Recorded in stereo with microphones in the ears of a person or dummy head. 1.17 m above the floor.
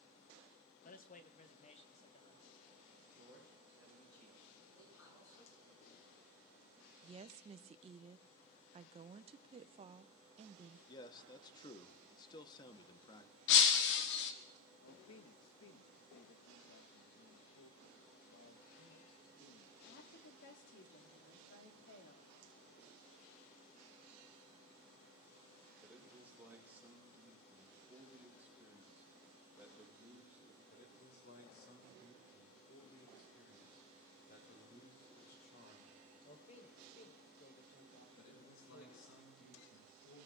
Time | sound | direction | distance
0.8 | a man speaking | 40° left (ahead or behind) | 0.9 m
3.1 | a man speaking | 65° left (ahead or behind) | 9.5 m
4.7 | a man speaking | 65° left (ahead or behind) | 8 m
7.0 | a woman speaking | 35° right (ahead or behind) | 0.5 m
10.9 | a man speaking | 25° left (ahead or behind) | 1.0 m
13.5 | breaking glass | 65° left (ahead or behind) | 1.1 m
14.8 | a man speaking | 65° left (ahead or behind) | 1.2 m
19.8 | a woman speaking | 60° left (ahead or behind) | 2.5 m
25.8 | a man speaking | 10° right (ahead or behind) | 4 m
30.7 | a man speaking | 55° left (ahead or behind) | 5 m
36.2 | a man speaking | 40° left (ahead or behind) | 4 m
38.2 | a man speaking | 75° left (ahead or behind) | 6.5 m